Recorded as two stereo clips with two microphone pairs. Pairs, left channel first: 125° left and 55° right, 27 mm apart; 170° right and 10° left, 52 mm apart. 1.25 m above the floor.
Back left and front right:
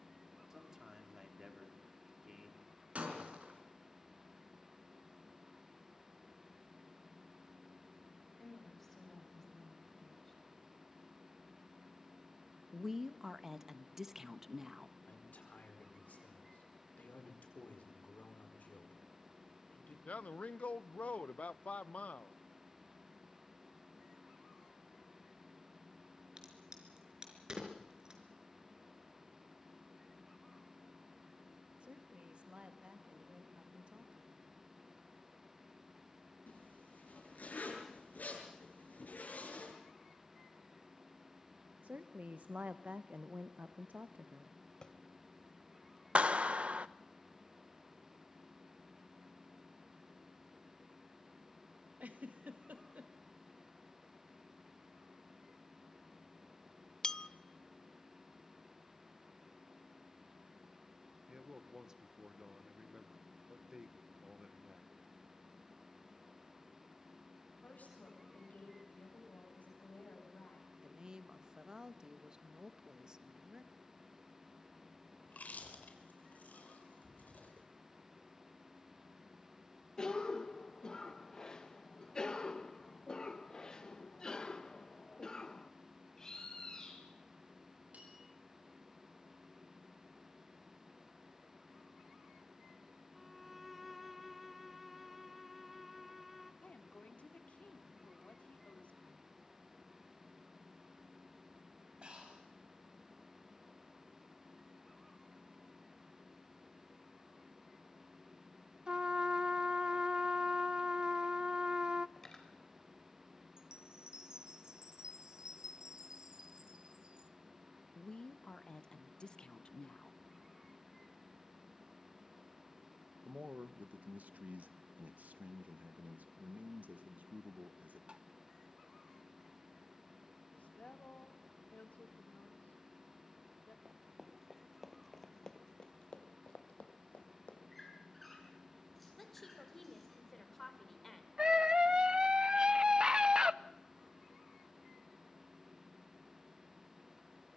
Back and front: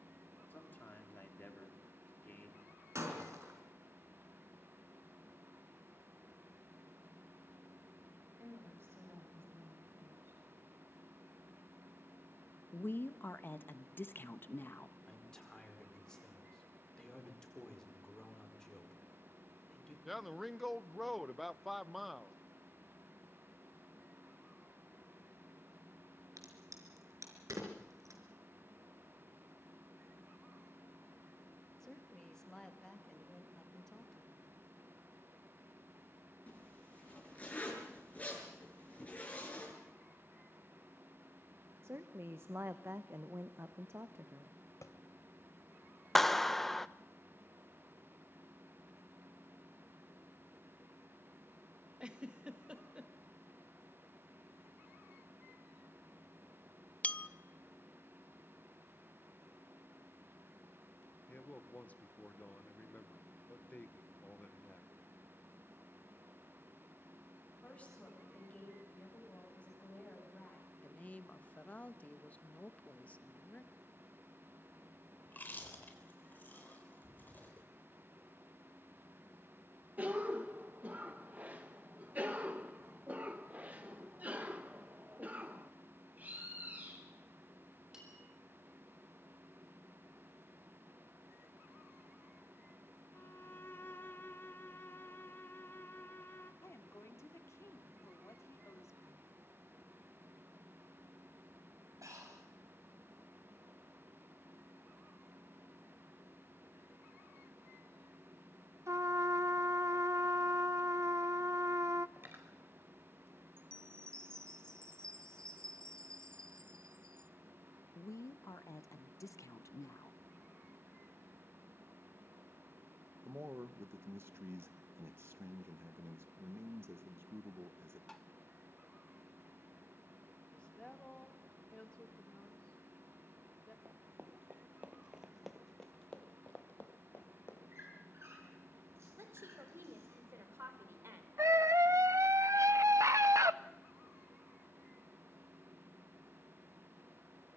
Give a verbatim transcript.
But sometimes I never gain We are at a discount now. I'm tired of these things. They are the toys of grown-up children. They do... Down the Ringgold Road, about five miles. Certainly, he smiled back and he went up and talked to him. Certainly, he smiled back and went up and talked to her. He awoke once before dawn and remembered, but vaguely, all that had happened. First spoke and gave the other world was a glare of wrath. The name of Feraldi was no poisoner. We are at a discount now. Amor, with its mysteries and its strange inhabitants, remains as inscrutable as it. Is that all? Answered the nurse. That... Let Chief Bohemians consider coffee the end.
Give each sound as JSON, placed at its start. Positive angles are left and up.
{"t": 0.5, "sound": "a man speaking", "azimuth_deg": -120, "distance_m": 3.5}
{"t": 3.0, "sound": "breaking glass", "azimuth_deg": -20, "distance_m": 5.0}
{"t": 8.4, "sound": "a woman speaking", "azimuth_deg": 50, "distance_m": 6.0}
{"t": 12.7, "sound": "a woman speaking", "azimuth_deg": -125, "distance_m": 1.0}
{"t": 15.1, "sound": "a man speaking", "azimuth_deg": 110, "distance_m": 5.0}
{"t": 20.1, "sound": "a man speaking", "azimuth_deg": 95, "distance_m": 0.5}
{"t": 26.4, "sound": "a crack", "azimuth_deg": 10, "distance_m": 4.5}
{"t": 31.8, "sound": "a woman speaking", "azimuth_deg": -95, "distance_m": 1.8}
{"t": 36.5, "sound": "a zipper", "azimuth_deg": 125, "distance_m": 7.5}
{"t": 41.8, "sound": "a woman speaking", "azimuth_deg": -35, "distance_m": 0.9}
{"t": 44.8, "sound": "a thud", "azimuth_deg": -175, "distance_m": 2.0}
{"t": 46.1, "sound": "a clap", "azimuth_deg": -90, "distance_m": 0.9}
{"t": 52.0, "sound": "a giggle", "azimuth_deg": -65, "distance_m": 1.7}
{"t": 57.0, "sound": "a bell", "azimuth_deg": 165, "distance_m": 0.8}
{"t": 61.3, "sound": "a man speaking", "azimuth_deg": -115, "distance_m": 1.2}
{"t": 67.6, "sound": "a woman speaking", "azimuth_deg": 120, "distance_m": 8.5}
{"t": 70.8, "sound": "a woman speaking", "azimuth_deg": -110, "distance_m": 1.1}
{"t": 75.3, "sound": "chewing", "azimuth_deg": 135, "distance_m": 4.0}
{"t": 80.0, "sound": "a cough", "azimuth_deg": 65, "distance_m": 0.9}
{"t": 86.2, "sound": "a bird", "azimuth_deg": 60, "distance_m": 6.0}
{"t": 87.9, "sound": "a bell", "azimuth_deg": -70, "distance_m": 8.5}
{"t": 93.1, "sound": "a violin", "azimuth_deg": -135, "distance_m": 1.6}
{"t": 96.6, "sound": "a woman speaking", "azimuth_deg": 160, "distance_m": 2.5}
{"t": 102.0, "sound": "breathing", "azimuth_deg": 0, "distance_m": 5.5}
{"t": 108.9, "sound": "a trumpet", "azimuth_deg": 0, "distance_m": 0.6}
{"t": 112.2, "sound": "cutlery clinking", "azimuth_deg": 50, "distance_m": 4.0}
{"t": 113.6, "sound": "a chime", "azimuth_deg": -105, "distance_m": 1.4}
{"t": 118.0, "sound": "a woman speaking", "azimuth_deg": -170, "distance_m": 0.5}
{"t": 123.2, "sound": "a man speaking", "azimuth_deg": -35, "distance_m": 1.1}
{"t": 128.1, "sound": "tapping", "azimuth_deg": -95, "distance_m": 0.9}
{"t": 130.5, "sound": "a woman speaking", "azimuth_deg": 120, "distance_m": 2.0}
{"t": 133.8, "sound": "running footsteps", "azimuth_deg": 0, "distance_m": 2.0}
{"t": 137.7, "sound": "a squeak", "azimuth_deg": 40, "distance_m": 8.0}
{"t": 139.2, "sound": "a woman speaking", "azimuth_deg": 45, "distance_m": 3.5}
{"t": 141.4, "sound": "a scream", "azimuth_deg": 5, "distance_m": 0.7}